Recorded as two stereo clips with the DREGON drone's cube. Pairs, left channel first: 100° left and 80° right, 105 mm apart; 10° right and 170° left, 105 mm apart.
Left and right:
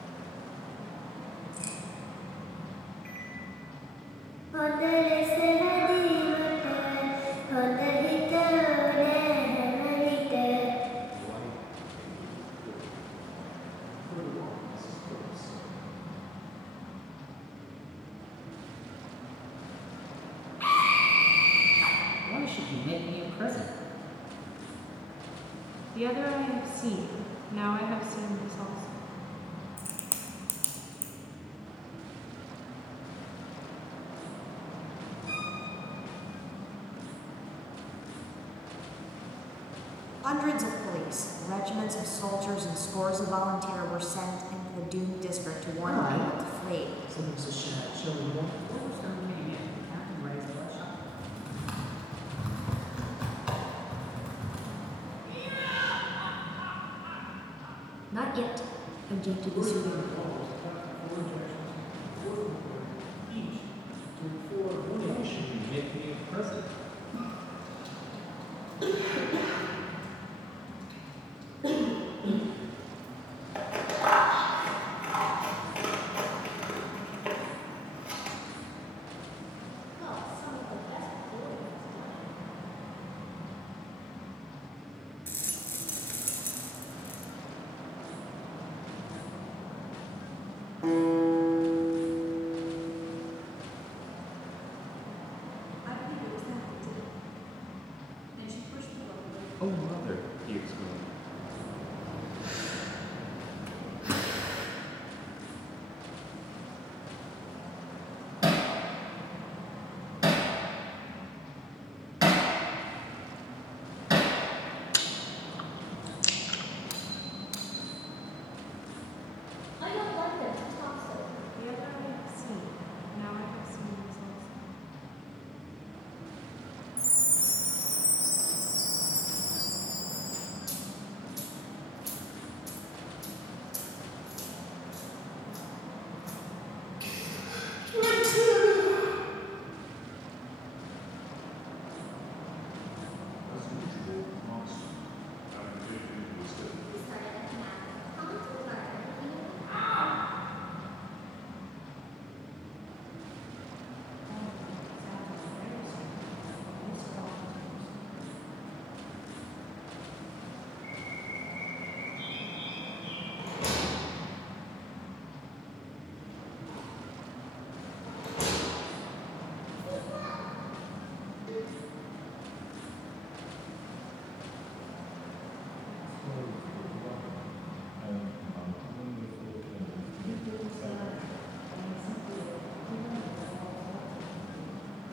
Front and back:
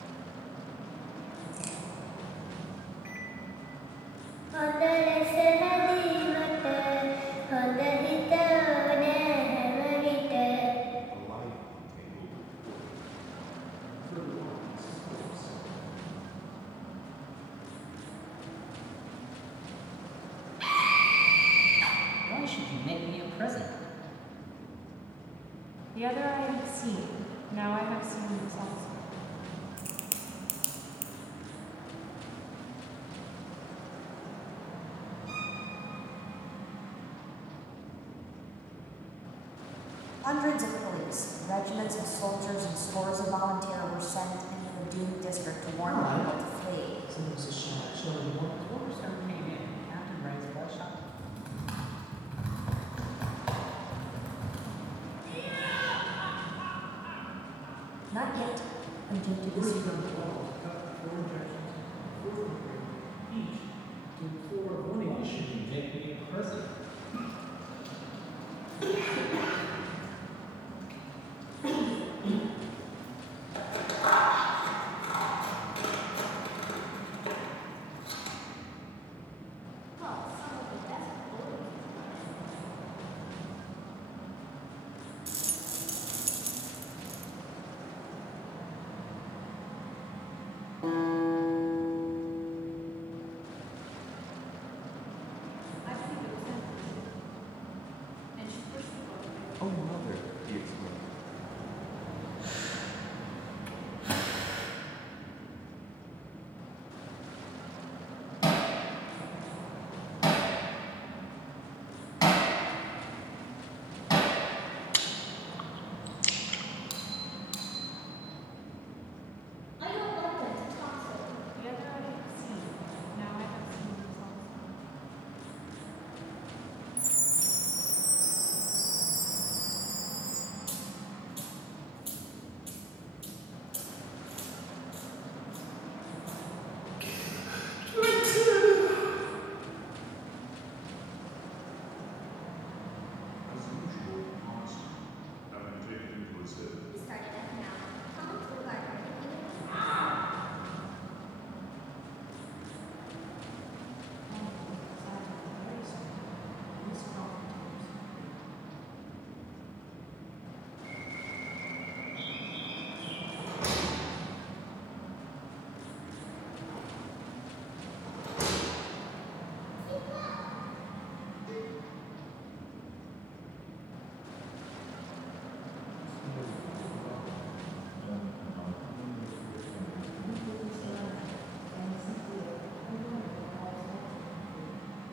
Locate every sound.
1.5 s a crack: 105° right, 0.9 m
3.0 s a microwave: 150° left, 0.8 m
4.5 s singing: 100° left, 1.2 m
11.1 s a man speaking: 155° right, 1.7 m
13.9 s a man speaking: 150° left, 2.5 m
20.6 s a scream: 95° left, 1.0 m
22.3 s a man speaking: 115° right, 1.1 m
25.9 s a woman speaking: 145° right, 1.1 m
29.8 s a crack: 170° left, 0.7 m
35.3 s a violin: 100° right, 3 m
40.2 s a woman speaking: straight ahead, 1.1 m
45.9 s a woman speaking: 30° right, 1.5 m
48.5 s a man speaking: 80° right, 1.6 m
51.0 s typing on a keyboard: 135° right, 1.6 m
55.3 s laughter: 70° right, 1.2 m
58.1 s a woman speaking: 165° right, 1.2 m
59.5 s a man speaking: 100° left, 3.5 m
65.0 s a man speaking: 30° right, 1.7 m
67.1 s a cough: 85° right, 2 m
73.5 s scissors: straight ahead, 1.0 m
80.0 s a woman speaking: 100° left, 2 m
85.3 s a rattle: 165° left, 0.5 m
90.8 s a guitar: 140° right, 2 m
95.8 s a woman speaking: 120° right, 1.9 m
99.6 s a man speaking: 30° left, 1.1 m
101.3 s breathing: 155° right, 2 m
103.7 s a microwave: 65° right, 0.9 m
108.4 s hammering: 45° right, 1.4 m
114.9 s chewing: 50° left, 0.6 m
116.9 s a squeak: 25° right, 1.2 m
119.8 s a woman speaking: 150° left, 3 m
121.6 s a woman speaking: 55° left, 1.2 m
127.0 s a chime: 145° right, 2.5 m
130.7 s a dropped coin: 165° right, 1.6 m
137.0 s a sneeze: 120° right, 2.5 m
143.5 s a man speaking: 125° left, 2.5 m
146.9 s a woman speaking: 105° right, 1.7 m
149.6 s a shout: 145° left, 2.5 m
154.3 s a woman speaking: 150° right, 2 m
160.8 s a bird: 155° left, 2.5 m
163.4 s a rattle: 105° left, 2 m
169.8 s a child speaking: 145° right, 3 m
171.5 s a cowbell: 130° right, 2.5 m
176.0 s a man speaking: 10° right, 2 m
180.3 s a woman speaking: 140° right, 2 m